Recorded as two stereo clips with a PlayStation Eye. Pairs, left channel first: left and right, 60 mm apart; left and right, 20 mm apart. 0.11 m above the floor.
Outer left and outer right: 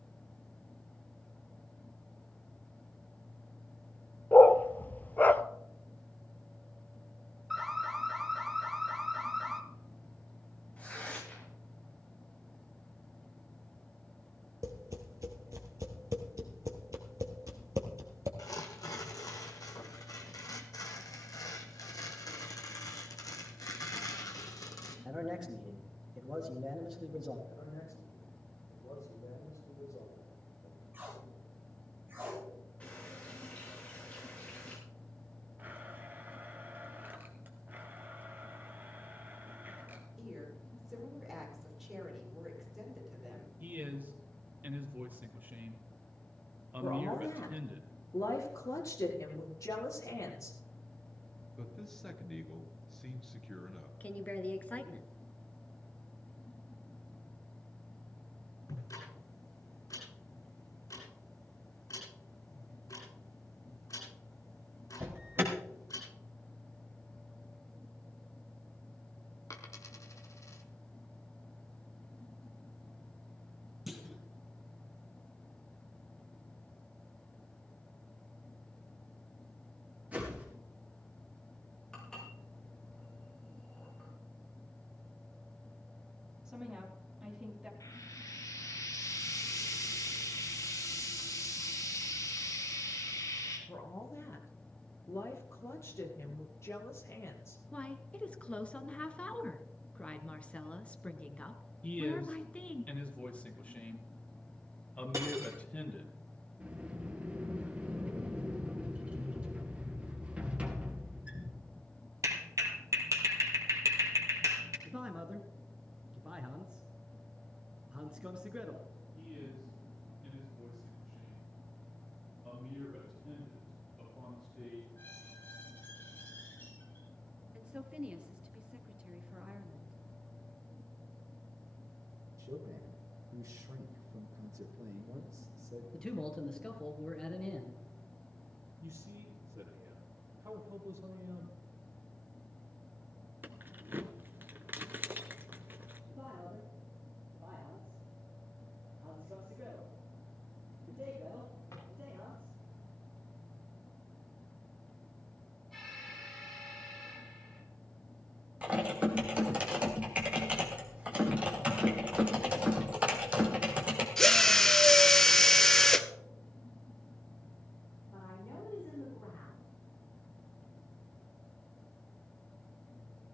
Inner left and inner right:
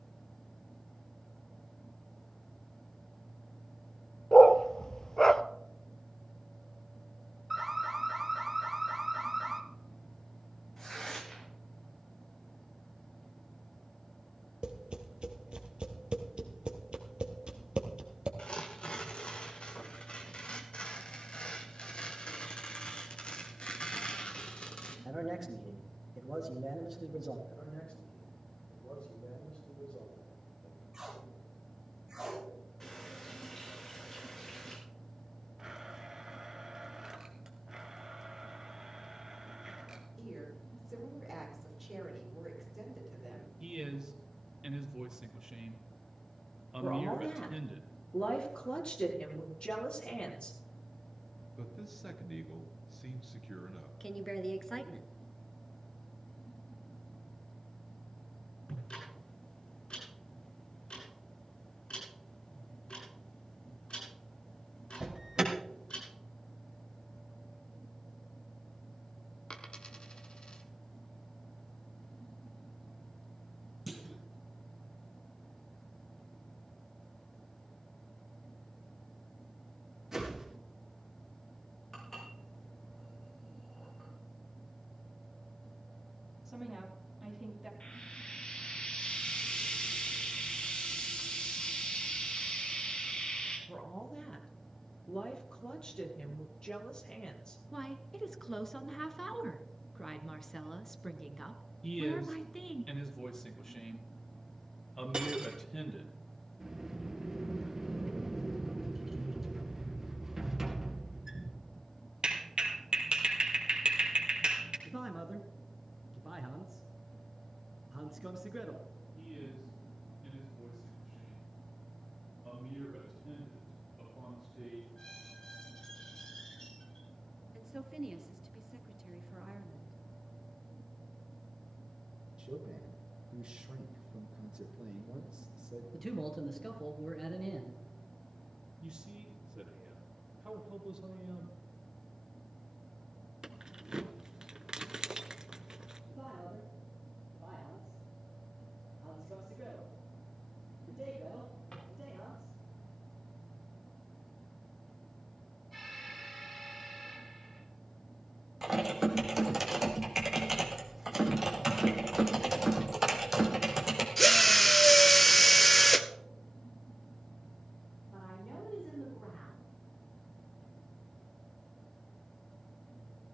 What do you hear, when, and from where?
4.3 s a dog barking: 30° left (ahead or behind), 0.6 m
7.5 s an alarm: 5° right (ahead or behind), 1.4 m
10.8 s tearing paper: 25° left (ahead or behind), 9 m
14.6 s tapping: 60° right (ahead or behind), 1.8 m
18.4 s tearing paper: 80° left, 1.9 m
25.1 s a man speaking: 20° right (ahead or behind), 3 m
27.5 s a man speaking: 60° left (ahead or behind), 9.5 m
30.9 s tape being pulled: 30° right (ahead or behind), 8 m
32.8 s a running tap: 25° left (ahead or behind), 7 m
35.6 s a blender: 30° right (ahead or behind), 1.8 m
40.2 s a woman speaking: 5° right (ahead or behind), 7 m
43.6 s a man speaking: 35° right (ahead or behind), 2 m
46.8 s a woman speaking: 70° left (ahead or behind), 4.5 m
51.6 s a man speaking: 5° left (ahead or behind), 1.9 m
54.0 s a woman speaking: 25° left (ahead or behind), 1.4 m
58.7 s ticking: 75° left (ahead or behind), 7.5 m
65.0 s an alarm: 40° right (ahead or behind), 3.5 m
69.5 s a dropped coin: 60° left (ahead or behind), 1.4 m
73.9 s a clunk: centre (ahead or behind), 2.5 m
80.1 s a whoosh: 25° right (ahead or behind), 5 m
81.9 s dishes clattering: 15° left (ahead or behind), 6 m
86.5 s a woman speaking: 10° right (ahead or behind), 4.5 m
87.8 s frying: 80° left, 6 m
93.7 s a woman speaking: 55° left (ahead or behind), 3.5 m
97.7 s a woman speaking: 20° left (ahead or behind), 1.3 m
101.8 s a man speaking: 25° left (ahead or behind), 3 m
105.1 s cutlery clinking: 60° right (ahead or behind), 3.5 m
106.6 s a sliding door: 20° right (ahead or behind), 2.5 m
112.2 s a clap: 60° right (ahead or behind), 2.5 m
114.8 s a man speaking: 15° right (ahead or behind), 1.3 m
119.2 s a man speaking: 5° left (ahead or behind), 5 m
125.0 s a squeak: 40° left (ahead or behind), 5 m
127.5 s a woman speaking: 20° right (ahead or behind), 2.5 m
132.4 s a man speaking: 60° right (ahead or behind), 3 m
135.9 s a man speaking: 15° left (ahead or behind), 2.5 m
138.8 s a man speaking: 50° right (ahead or behind), 3 m
143.4 s keys jangling: 35° right (ahead or behind), 0.9 m
146.1 s a man speaking: 30° right (ahead or behind), 7 m
151.7 s a drawer: 60° left (ahead or behind), 8.5 m
155.7 s an alarm: 5° left (ahead or behind), 8 m
158.6 s typing on a keyboard: 20° right (ahead or behind), 2.5 m
164.2 s a drill: 10° left (ahead or behind), 0.7 m
168.1 s a woman speaking: 40° left (ahead or behind), 9 m